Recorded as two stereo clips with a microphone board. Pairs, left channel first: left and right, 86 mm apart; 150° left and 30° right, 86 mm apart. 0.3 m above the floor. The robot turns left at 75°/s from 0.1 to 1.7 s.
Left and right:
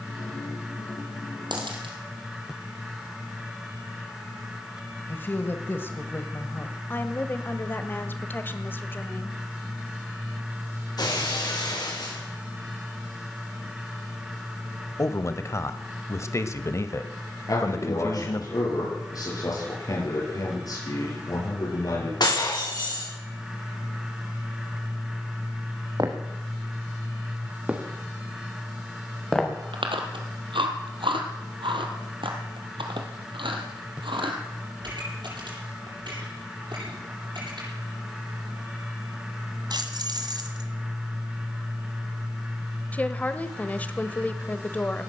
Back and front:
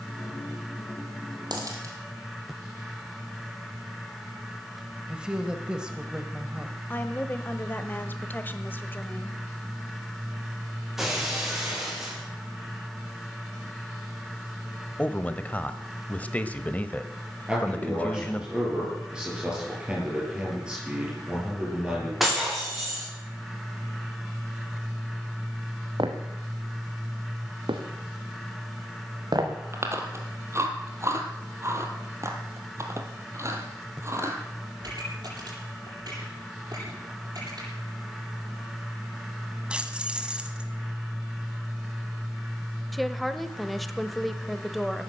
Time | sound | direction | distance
1.5 | a dropped coin | 65° right | 3.5 m
5.1 | a woman speaking | 40° left | 1.2 m
6.9 | a woman speaking | 115° left | 1.1 m
11.0 | breaking glass | 55° left | 6 m
15.0 | a man speaking | 90° left | 1.1 m
17.5 | a man speaking | 50° left | 7 m
22.2 | breaking glass | 60° left | 7 m
26.0 | footsteps | 50° right | 2 m
29.7 | chewing | 85° right | 2 m
34.8 | a pop | 70° right | 8.5 m
39.7 | keys jangling | 105° right | 1.6 m
42.9 | a woman speaking | 55° left | 0.9 m